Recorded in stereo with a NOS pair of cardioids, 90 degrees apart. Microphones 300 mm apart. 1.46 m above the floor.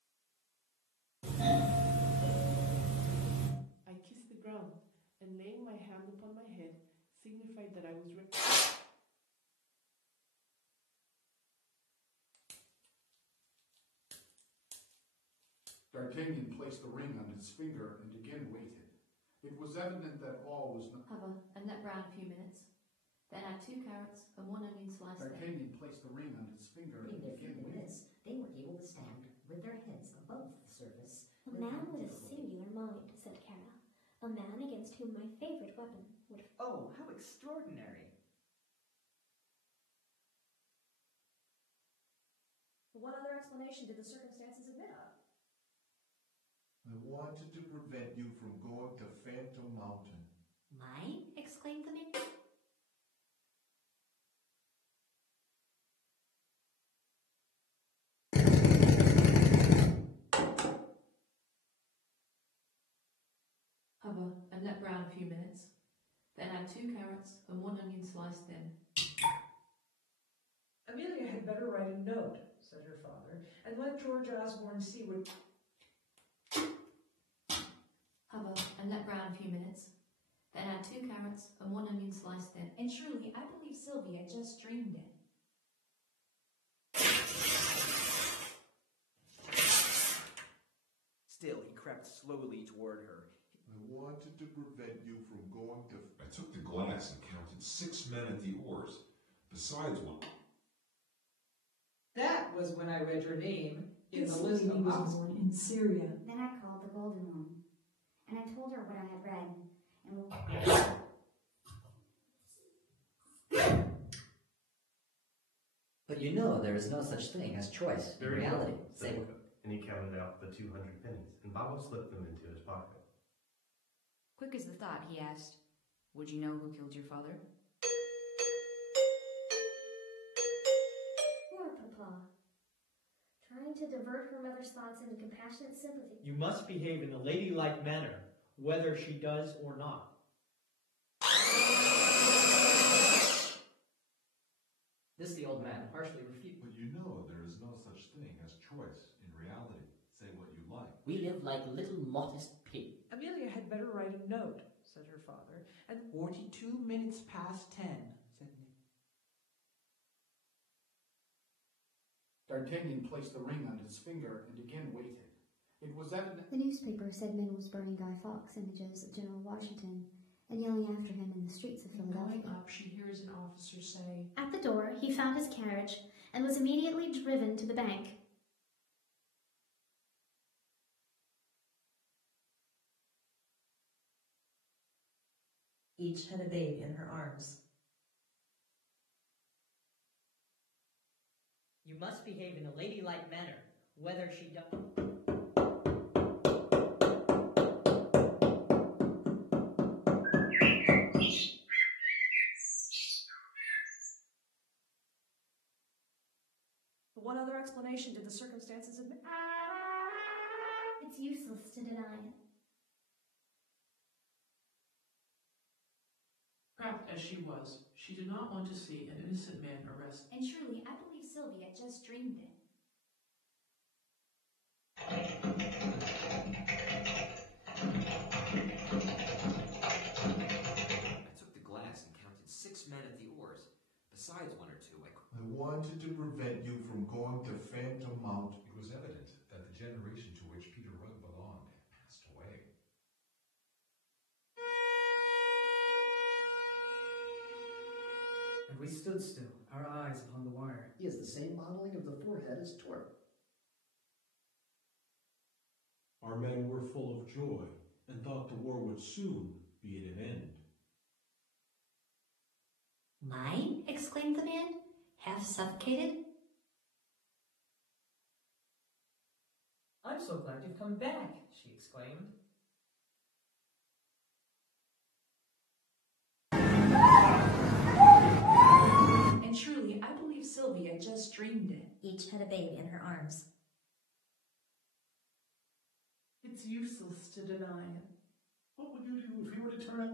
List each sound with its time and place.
1.2 s a doorbell: 20° right, 1.0 m
3.9 s a woman speaking: 25° right, 0.7 m
8.3 s tearing paper: 20° left, 0.7 m
12.3 s a pop: 20° right, 0.5 m
15.9 s a man speaking: 55° left, 1.5 m
21.1 s a woman speaking: 5° right, 0.8 m
25.2 s a man speaking: 45° left, 1.7 m
27.0 s a man speaking: 50° left, 1.6 m
31.5 s a woman speaking: 20° left, 0.9 m
36.6 s a man speaking: straight ahead, 1.1 m
42.9 s a woman speaking: 40° left, 0.6 m
46.8 s a man speaking: 40° right, 1.0 m
50.7 s a woman speaking: 60° right, 0.8 m
52.1 s a snare drum: 60° left, 1.0 m
58.3 s a drill: 45° left, 0.5 m
60.3 s a crack: 55° right, 0.7 m
64.0 s a woman speaking: 35° right, 0.8 m
69.0 s dripping: 40° left, 1.7 m
70.9 s a woman speaking: 40° left, 1.5 m
75.2 s tape being pulled: 20° right, 0.7 m
78.3 s a woman speaking: 60° left, 0.9 m
82.8 s a woman speaking: 10° left, 1.3 m
86.9 s tearing paper: 25° right, 0.6 m
91.3 s a man speaking: 65° left, 0.5 m
93.7 s a man speaking: 35° right, 0.6 m
96.2 s a man speaking: 25° right, 1.5 m
100.2 s tapping: 40° right, 1.1 m
102.2 s a woman speaking: 40° left, 1.1 m
104.1 s a woman speaking: 65° left, 0.9 m
106.2 s a woman speaking: 30° right, 1.2 m
110.3 s a zipper: 20° right, 0.9 m
116.1 s a man speaking: 25° right, 0.9 m
118.2 s a man speaking: 40° left, 1.2 m
124.4 s a woman speaking: 65° left, 0.6 m
127.8 s a doorbell: 70° right, 0.8 m
131.5 s a woman speaking: 30° right, 1.3 m
136.2 s a woman speaking: 25° left, 0.8 m
141.2 s a blender: 60° left, 0.7 m
145.2 s a man speaking: 30° right, 0.9 m
146.6 s a man speaking: 5° left, 1.4 m
151.1 s a man speaking: 65° right, 0.9 m
153.1 s a woman speaking: 65° left, 0.6 m
156.1 s a woman speaking: 65° left, 0.7 m
162.5 s a man speaking: 20° right, 1.0 m
166.5 s a woman speaking: 10° left, 0.6 m
171.9 s a woman speaking: 65° left, 1.2 m
174.4 s a woman speaking: 40° left, 0.6 m
186.0 s a woman speaking: 5° right, 1.4 m
191.8 s a woman speaking: 30° left, 0.7 m
194.7 s hammering: 20° left, 0.8 m
200.2 s a bird: 25° right, 1.1 m
207.2 s a woman speaking: 65° right, 0.6 m
209.2 s a trumpet: 45° right, 0.7 m
211.0 s a woman speaking: 20° right, 1.6 m
216.8 s a woman speaking: 45° left, 1.4 m
220.3 s a woman speaking: 35° left, 1.0 m
225.0 s typing on a keyboard: 40° left, 1.7 m
231.2 s a man speaking: 70° left, 0.8 m
235.3 s a man speaking: 45° left, 1.4 m
238.7 s a man speaking: 35° left, 1.4 m
244.6 s a violin: 25° left, 0.8 m
248.7 s a man speaking: straight ahead, 1.3 m
251.0 s a man speaking: 60° left, 1.0 m
256.2 s a man speaking: 30° left, 0.7 m
263.2 s a woman speaking: 65° right, 0.8 m
270.0 s a man speaking: 15° left, 1.3 m
276.5 s a scream: straight ahead, 0.5 m
279.4 s a woman speaking: 40° right, 0.9 m
282.0 s a woman speaking: 50° left, 0.6 m
286.4 s a woman speaking: 30° left, 1.1 m
288.8 s a man speaking: 65° left, 0.9 m